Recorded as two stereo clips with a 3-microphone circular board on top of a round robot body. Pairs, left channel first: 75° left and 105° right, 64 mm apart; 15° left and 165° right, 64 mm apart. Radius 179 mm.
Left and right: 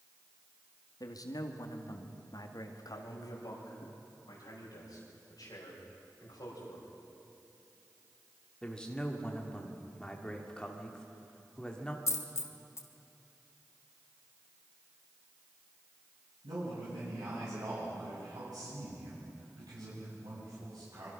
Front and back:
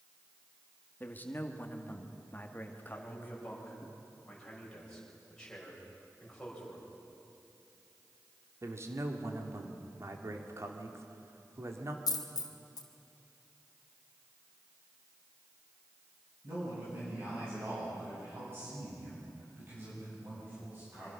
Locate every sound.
1.0 s a man speaking: 75° left, 2 m
2.9 s a man speaking: 95° left, 5.5 m
8.6 s a man speaking: 150° left, 2.5 m
12.1 s a dropped coin: 30° left, 1.4 m
16.4 s a man speaking: 110° right, 8.5 m